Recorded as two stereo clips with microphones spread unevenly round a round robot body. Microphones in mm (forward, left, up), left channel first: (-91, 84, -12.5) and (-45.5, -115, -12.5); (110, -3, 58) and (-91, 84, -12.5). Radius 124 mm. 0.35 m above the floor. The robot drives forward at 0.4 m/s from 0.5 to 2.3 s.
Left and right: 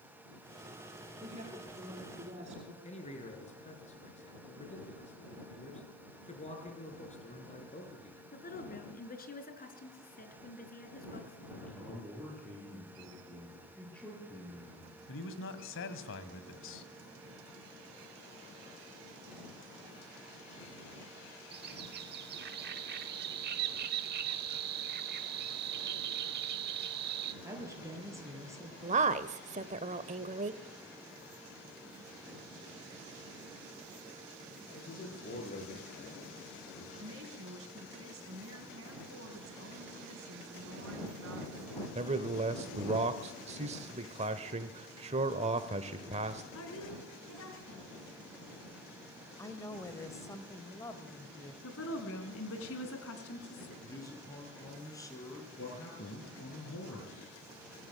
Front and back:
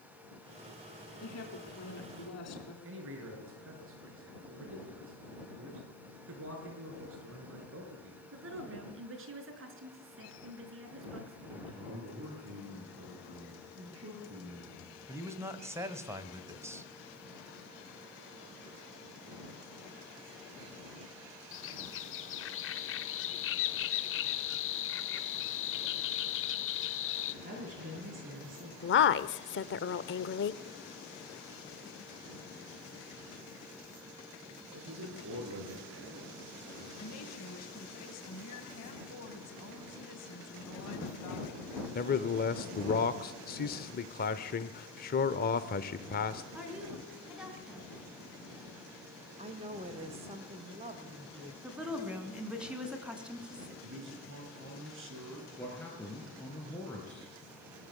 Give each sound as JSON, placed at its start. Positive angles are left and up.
{"t": 1.2, "sound": "a woman speaking", "azimuth_deg": -10, "distance_m": 5.5}
{"t": 2.8, "sound": "a man speaking", "azimuth_deg": 160, "distance_m": 4.5}
{"t": 8.3, "sound": "a woman speaking", "azimuth_deg": 145, "distance_m": 4.0}
{"t": 11.5, "sound": "a man speaking", "azimuth_deg": -175, "distance_m": 8.5}
{"t": 15.1, "sound": "a man speaking", "azimuth_deg": 90, "distance_m": 2.0}
{"t": 21.5, "sound": "a bird", "azimuth_deg": -60, "distance_m": 1.1}
{"t": 27.4, "sound": "a woman speaking", "azimuth_deg": -150, "distance_m": 6.0}
{"t": 28.8, "sound": "a woman speaking", "azimuth_deg": -50, "distance_m": 1.0}
{"t": 34.7, "sound": "a man speaking", "azimuth_deg": 150, "distance_m": 7.5}
{"t": 37.0, "sound": "a woman speaking", "azimuth_deg": -50, "distance_m": 3.5}
{"t": 42.0, "sound": "a man speaking", "azimuth_deg": -65, "distance_m": 1.0}
{"t": 46.5, "sound": "a woman speaking", "azimuth_deg": 80, "distance_m": 4.0}
{"t": 49.4, "sound": "a woman speaking", "azimuth_deg": 170, "distance_m": 1.9}
{"t": 51.6, "sound": "a woman speaking", "azimuth_deg": 80, "distance_m": 3.5}
{"t": 53.8, "sound": "a man speaking", "azimuth_deg": 175, "distance_m": 5.5}
{"t": 55.6, "sound": "a man speaking", "azimuth_deg": 65, "distance_m": 5.0}